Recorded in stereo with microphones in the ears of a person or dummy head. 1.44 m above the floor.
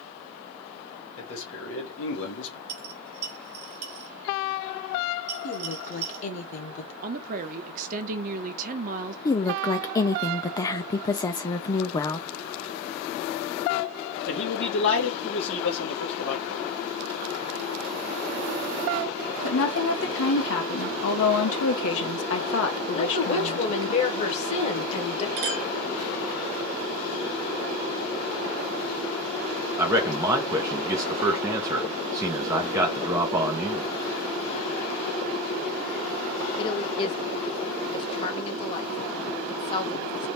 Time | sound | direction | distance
1.2 | a man speaking | 80° left | 2.5 m
2.7 | a dropped coin | 40° right (ahead or behind) | 2.0 m
5.4 | a woman speaking | 50° left (ahead or behind) | 1.6 m
7.0 | a woman speaking | 45° right (ahead or behind) | 0.9 m
9.2 | a woman speaking | 15° left (ahead or behind) | 0.6 m
14.3 | a man speaking | 75° left (ahead or behind) | 1.9 m
19.4 | a woman speaking | 85° left | 1.2 m
22.9 | a woman speaking | 45° left (ahead or behind) | 1.8 m
25.4 | a clink | 60° right (ahead or behind) | 1.0 m
29.8 | a man speaking | 20° right (ahead or behind) | 0.7 m
36.6 | a woman speaking | 35° left (ahead or behind) | 0.9 m